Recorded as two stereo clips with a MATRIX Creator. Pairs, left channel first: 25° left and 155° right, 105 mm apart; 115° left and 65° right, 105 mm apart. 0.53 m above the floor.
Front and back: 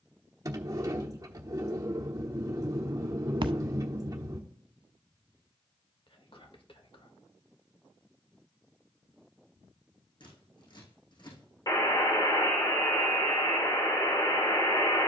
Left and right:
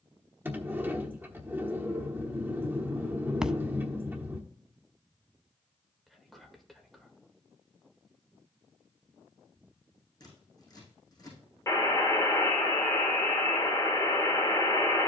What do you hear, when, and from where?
0.5 s a sliding door: 130° right, 1.0 m
3.4 s a splash: 150° right, 0.5 m
6.1 s whispering: 25° left, 1.6 m
10.2 s scissors: 60° left, 5 m
11.7 s a buzzer: 60° left, 2.0 m